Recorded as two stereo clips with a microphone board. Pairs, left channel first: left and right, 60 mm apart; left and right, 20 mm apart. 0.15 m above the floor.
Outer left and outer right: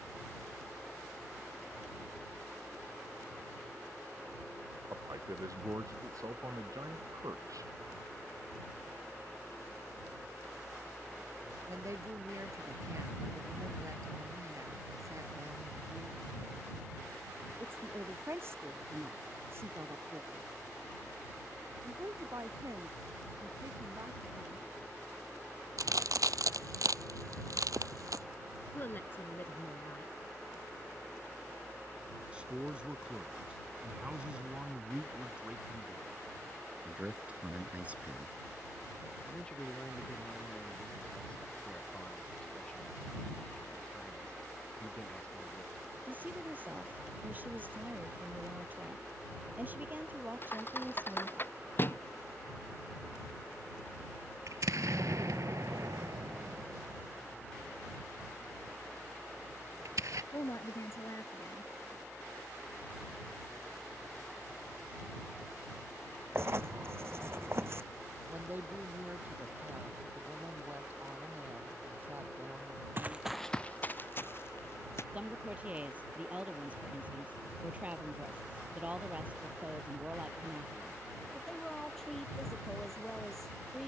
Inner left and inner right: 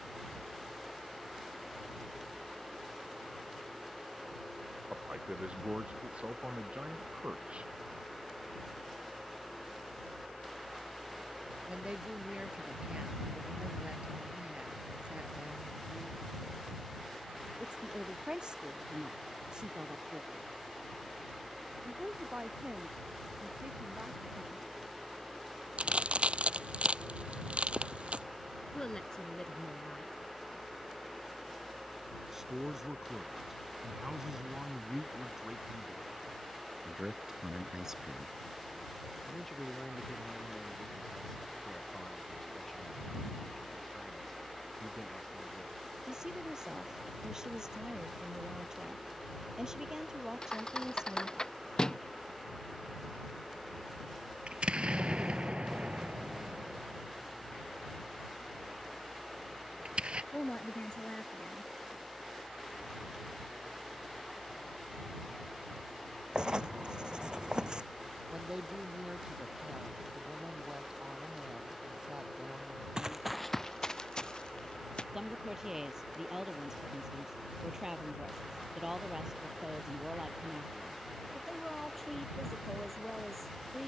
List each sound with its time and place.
4.9 s a man speaking: 70° right (ahead or behind)
11.7 s a woman speaking: 65° right (ahead or behind)
17.6 s a woman speaking: 45° right (ahead or behind)
21.8 s a woman speaking: 65° right (ahead or behind)
25.8 s a crack: 80° right
28.7 s a woman speaking: 35° left (ahead or behind)
32.3 s a man speaking: 20° right (ahead or behind)
36.9 s a man speaking: 25° right (ahead or behind)
39.2 s a man speaking: 20° left (ahead or behind)
46.0 s a woman speaking: 30° right (ahead or behind)
50.4 s a thud: 40° left (ahead or behind)
54.5 s an explosion: 65° right (ahead or behind)
60.3 s a woman speaking: 55° left (ahead or behind)
66.3 s writing: 45° right (ahead or behind)
68.3 s a woman speaking: 35° right (ahead or behind)
73.0 s running footsteps: 40° right (ahead or behind); by 75.0 s 50° left (ahead or behind)
75.1 s a woman speaking: 25° right (ahead or behind)
81.3 s a woman speaking: 5° left (ahead or behind)